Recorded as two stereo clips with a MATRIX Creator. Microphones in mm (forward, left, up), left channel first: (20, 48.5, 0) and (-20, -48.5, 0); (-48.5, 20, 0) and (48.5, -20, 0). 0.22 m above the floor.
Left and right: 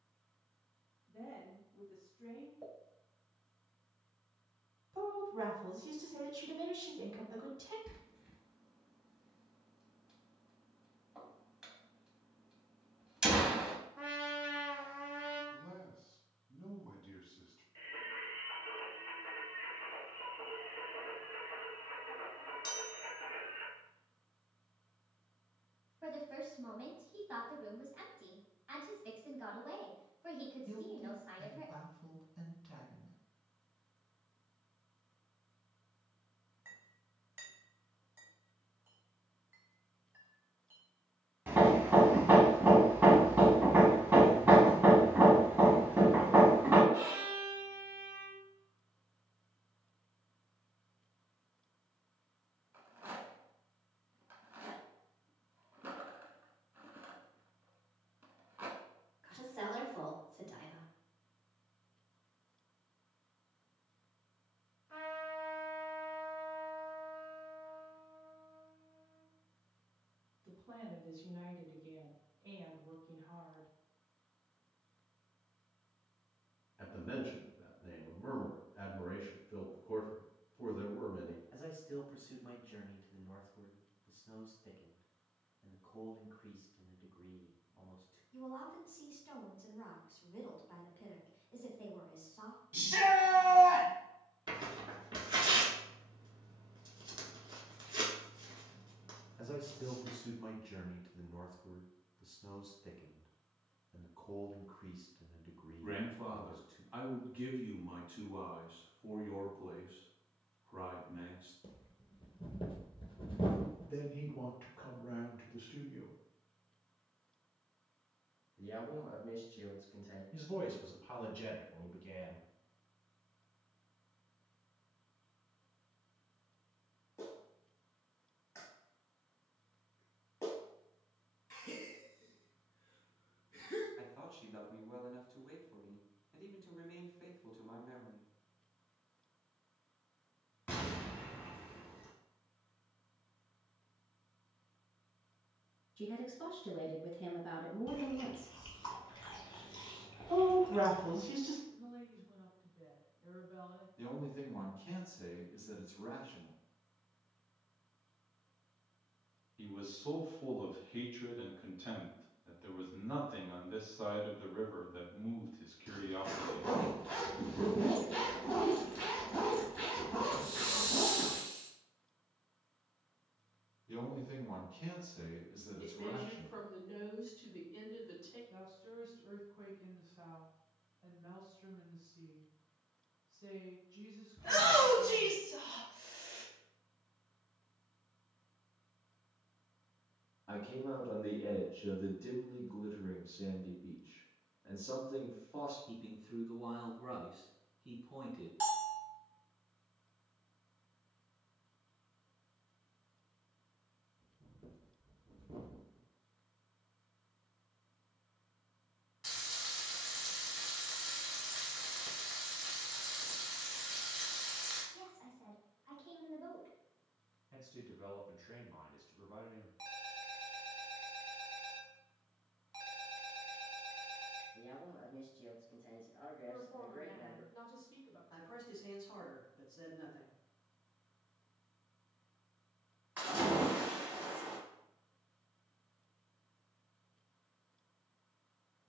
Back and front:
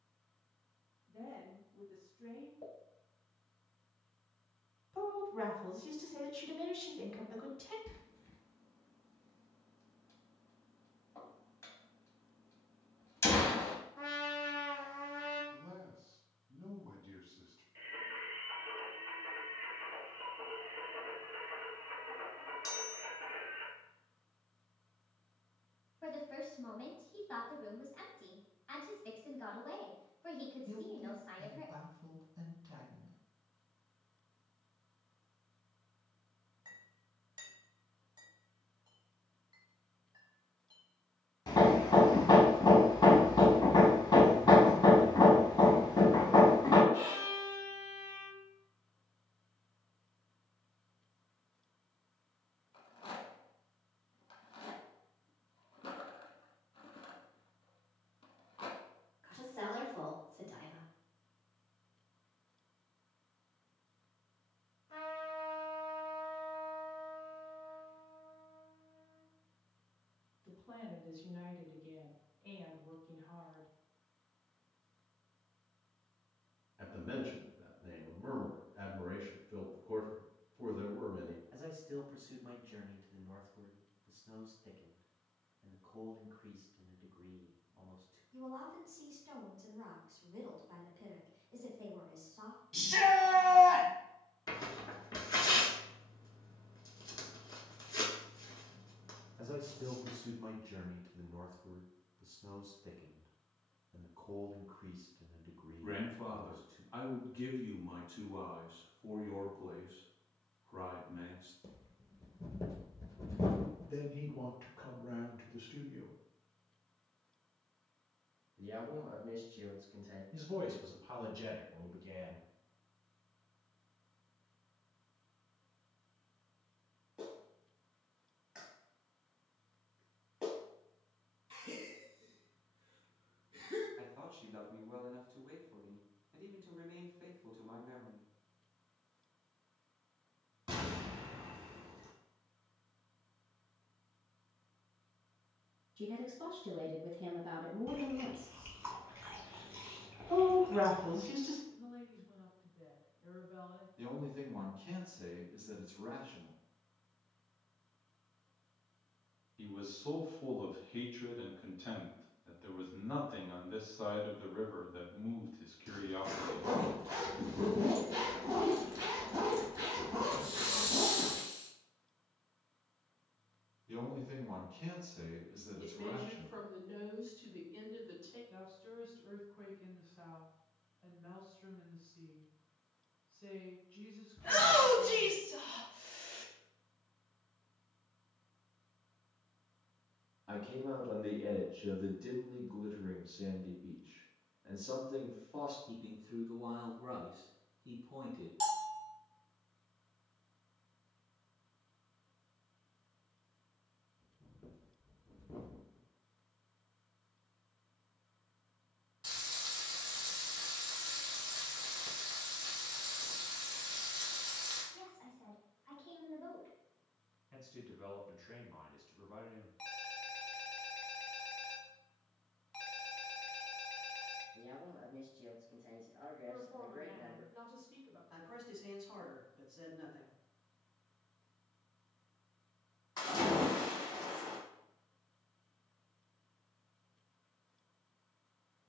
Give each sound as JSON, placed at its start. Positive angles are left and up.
{"t": 1.1, "sound": "a woman speaking", "azimuth_deg": 25, "distance_m": 1.4}
{"t": 2.6, "sound": "a pop", "azimuth_deg": 180, "distance_m": 1.9}
{"t": 4.9, "sound": "a woman speaking", "azimuth_deg": -120, "distance_m": 1.2}
{"t": 7.9, "sound": "a door slam", "azimuth_deg": 170, "distance_m": 0.7}
{"t": 14.0, "sound": "a trumpet", "azimuth_deg": 180, "distance_m": 1.4}
{"t": 15.5, "sound": "a man speaking", "azimuth_deg": -15, "distance_m": 1.6}
{"t": 17.8, "sound": "singing", "azimuth_deg": 35, "distance_m": 1.9}
{"t": 22.6, "sound": "a chime", "azimuth_deg": 105, "distance_m": 0.8}
{"t": 26.0, "sound": "a woman speaking", "azimuth_deg": -155, "distance_m": 1.1}
{"t": 30.7, "sound": "a woman speaking", "azimuth_deg": -15, "distance_m": 1.5}
{"t": 36.6, "sound": "a clink", "azimuth_deg": -50, "distance_m": 0.8}
{"t": 41.5, "sound": "hammering", "azimuth_deg": -175, "distance_m": 0.5}
{"t": 46.9, "sound": "a violin", "azimuth_deg": -65, "distance_m": 0.9}
{"t": 52.7, "sound": "a rattle", "azimuth_deg": 180, "distance_m": 0.6}
{"t": 59.2, "sound": "a woman speaking", "azimuth_deg": 165, "distance_m": 1.6}
{"t": 64.9, "sound": "a trumpet", "azimuth_deg": 140, "distance_m": 1.2}
{"t": 70.4, "sound": "a woman speaking", "azimuth_deg": -150, "distance_m": 1.7}
{"t": 76.8, "sound": "a man speaking", "azimuth_deg": 15, "distance_m": 1.2}
{"t": 81.5, "sound": "a man speaking", "azimuth_deg": 20, "distance_m": 1.1}
{"t": 88.3, "sound": "a woman speaking", "azimuth_deg": 10, "distance_m": 1.2}
{"t": 92.7, "sound": "a shout", "azimuth_deg": -115, "distance_m": 1.0}
{"t": 94.5, "sound": "tearing paper", "azimuth_deg": -155, "distance_m": 0.8}
{"t": 99.4, "sound": "a man speaking", "azimuth_deg": -25, "distance_m": 1.2}
{"t": 105.8, "sound": "a man speaking", "azimuth_deg": -175, "distance_m": 1.2}
{"t": 111.6, "sound": "breathing", "azimuth_deg": 95, "distance_m": 0.9}
{"t": 113.9, "sound": "a man speaking", "azimuth_deg": 120, "distance_m": 1.5}
{"t": 118.6, "sound": "a man speaking", "azimuth_deg": 20, "distance_m": 1.2}
{"t": 120.3, "sound": "a man speaking", "azimuth_deg": 0, "distance_m": 1.5}
{"t": 127.2, "sound": "a clap", "azimuth_deg": 50, "distance_m": 1.1}
{"t": 131.5, "sound": "a gasp", "azimuth_deg": 10, "distance_m": 1.7}
{"t": 134.0, "sound": "a man speaking", "azimuth_deg": -15, "distance_m": 1.0}
{"t": 140.7, "sound": "an explosion", "azimuth_deg": 0, "distance_m": 1.1}
{"t": 146.0, "sound": "a woman speaking", "azimuth_deg": 0, "distance_m": 1.8}
{"t": 147.9, "sound": "chewing", "azimuth_deg": 40, "distance_m": 0.7}
{"t": 150.3, "sound": "a woman speaking", "azimuth_deg": -130, "distance_m": 1.3}
{"t": 151.7, "sound": "a woman speaking", "azimuth_deg": -160, "distance_m": 1.8}
{"t": 154.0, "sound": "a man speaking", "azimuth_deg": 35, "distance_m": 1.1}
{"t": 159.6, "sound": "a man speaking", "azimuth_deg": -160, "distance_m": 1.2}
{"t": 165.9, "sound": "a zipper", "azimuth_deg": 0, "distance_m": 1.0}
{"t": 170.4, "sound": "a hiss", "azimuth_deg": 50, "distance_m": 1.2}
{"t": 173.9, "sound": "a man speaking", "azimuth_deg": 55, "distance_m": 1.9}
{"t": 175.8, "sound": "a woman speaking", "azimuth_deg": 20, "distance_m": 1.6}
{"t": 178.5, "sound": "a woman speaking", "azimuth_deg": -135, "distance_m": 1.2}
{"t": 184.4, "sound": "a shout", "azimuth_deg": 95, "distance_m": 1.4}
{"t": 190.5, "sound": "a man speaking", "azimuth_deg": 50, "distance_m": 1.2}
{"t": 195.9, "sound": "a man speaking", "azimuth_deg": -30, "distance_m": 1.2}
{"t": 198.6, "sound": "a bell", "azimuth_deg": -40, "distance_m": 0.6}
{"t": 204.2, "sound": "breathing", "azimuth_deg": -140, "distance_m": 0.9}
{"t": 209.2, "sound": "frying", "azimuth_deg": -25, "distance_m": 0.9}
{"t": 214.9, "sound": "a woman speaking", "azimuth_deg": -150, "distance_m": 1.4}
{"t": 217.5, "sound": "a man speaking", "azimuth_deg": -115, "distance_m": 1.4}
{"t": 219.8, "sound": "a ringtone", "azimuth_deg": -125, "distance_m": 0.6}
{"t": 224.5, "sound": "a man speaking", "azimuth_deg": 30, "distance_m": 1.0}
{"t": 226.4, "sound": "a woman speaking", "azimuth_deg": 35, "distance_m": 1.9}
{"t": 228.3, "sound": "a man speaking", "azimuth_deg": 60, "distance_m": 1.4}
{"t": 233.2, "sound": "a splash", "azimuth_deg": 180, "distance_m": 1.9}